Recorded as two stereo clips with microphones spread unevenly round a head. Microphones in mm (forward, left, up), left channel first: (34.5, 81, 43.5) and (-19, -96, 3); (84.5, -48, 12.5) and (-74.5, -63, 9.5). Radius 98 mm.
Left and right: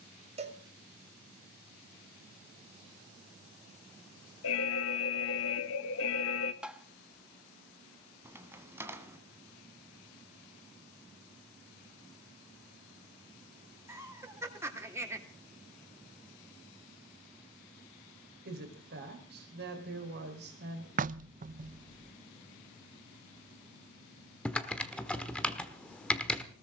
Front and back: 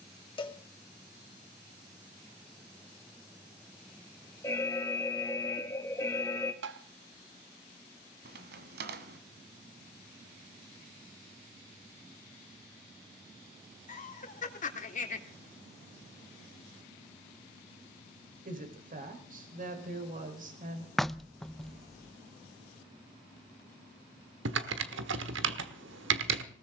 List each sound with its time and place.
0.4 s a cowbell: 50° right, 2 m
4.4 s an alarm: 80° left, 1.4 m
6.6 s tapping: 170° left, 0.8 m
8.2 s a crack: 170° left, 1.4 m
13.9 s laughter: 30° right, 3 m
18.4 s a woman speaking: 140° right, 4.5 m
21.0 s knocking: 85° right, 0.7 m
24.4 s typing on a keyboard: 155° left, 1.3 m